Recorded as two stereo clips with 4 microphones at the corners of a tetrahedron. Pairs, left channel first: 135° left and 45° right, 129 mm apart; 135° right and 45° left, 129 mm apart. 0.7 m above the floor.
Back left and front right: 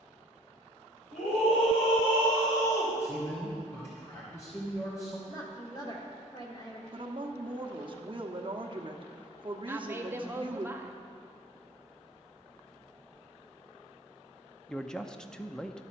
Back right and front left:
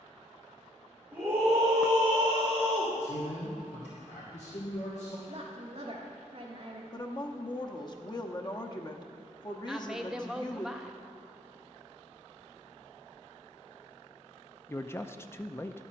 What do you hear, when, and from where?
1.1 s a scream: 120° left, 3 m; by 3.0 s 70° left, 2.5 m
3.0 s a man speaking: 160° right, 2.5 m
5.3 s a woman speaking: 80° left, 1.5 m
6.9 s a woman speaking: 85° right, 0.9 m
9.7 s a woman speaking: 35° right, 0.8 m
14.7 s a man speaking: 155° right, 0.5 m